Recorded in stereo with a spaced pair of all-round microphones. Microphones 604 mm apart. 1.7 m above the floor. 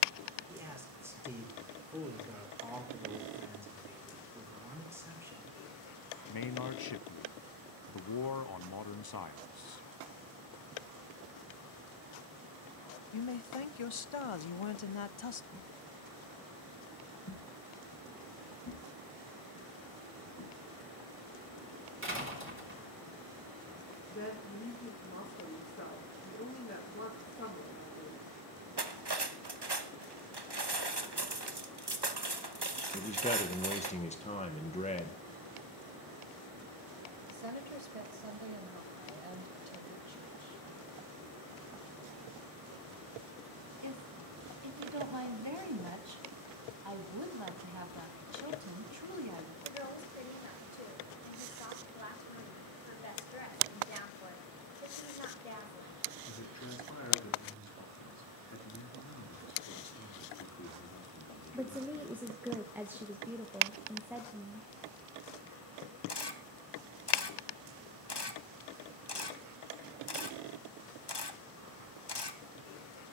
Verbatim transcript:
He asked Steve if he fully got all the old plans completed, with one exception. Maynard Shipley, The War on Modern Science. You may thank your stars you weren't in that tussle. That music muscle inside, you only got one somewhere. It was better than wasting his time in dread. The senator spent Sunday in the high-end protected church. If, if you don't mind very much, I would like to have Doctor Chilton. Truly, I would. The girl was pretty enough, too. And he stopped the last room, her best dress, and down for it. But she was not dazzling. As it transpired, that Mrs. Hawkins had never known this for the But to me, it was as good as she was beautiful, and said to me,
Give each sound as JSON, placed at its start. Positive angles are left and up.
{"t": 0.5, "sound": "a man speaking", "side_deg": -5, "distance_m": 4.5}
{"t": 6.3, "sound": "a man speaking", "side_deg": 40, "distance_m": 0.6}
{"t": 13.1, "sound": "a man speaking", "side_deg": 55, "distance_m": 0.7}
{"t": 15.5, "sound": "a whoosh", "side_deg": 35, "distance_m": 7.0}
{"t": 22.0, "sound": "a door slam", "side_deg": -20, "distance_m": 7.0}
{"t": 24.1, "sound": "a woman speaking", "side_deg": 20, "distance_m": 4.0}
{"t": 28.8, "sound": "cutlery clinking", "side_deg": -40, "distance_m": 1.1}
{"t": 32.9, "sound": "a man speaking", "side_deg": 10, "distance_m": 1.3}
{"t": 37.3, "sound": "a woman speaking", "side_deg": -70, "distance_m": 3.0}
{"t": 43.8, "sound": "a woman speaking", "side_deg": -45, "distance_m": 2.5}
{"t": 49.6, "sound": "a woman speaking", "side_deg": 80, "distance_m": 4.0}
{"t": 56.3, "sound": "a man speaking", "side_deg": 25, "distance_m": 3.5}
{"t": 61.5, "sound": "a woman speaking", "side_deg": -5, "distance_m": 1.4}
{"t": 66.1, "sound": "a camera shutter", "side_deg": 40, "distance_m": 1.3}